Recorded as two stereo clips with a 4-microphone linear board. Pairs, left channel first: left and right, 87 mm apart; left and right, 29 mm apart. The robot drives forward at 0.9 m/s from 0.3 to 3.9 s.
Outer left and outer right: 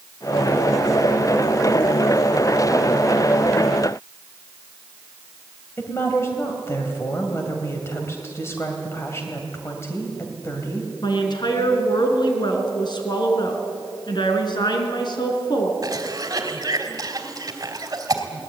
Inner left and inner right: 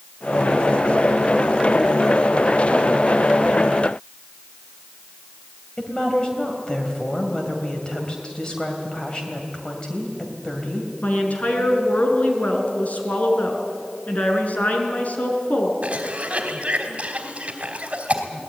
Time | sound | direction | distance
5.8 | a woman speaking | 30° left (ahead or behind) | 2.5 m
11.0 | a woman speaking | 55° left (ahead or behind) | 4 m
15.8 | a cough | 40° right (ahead or behind) | 3 m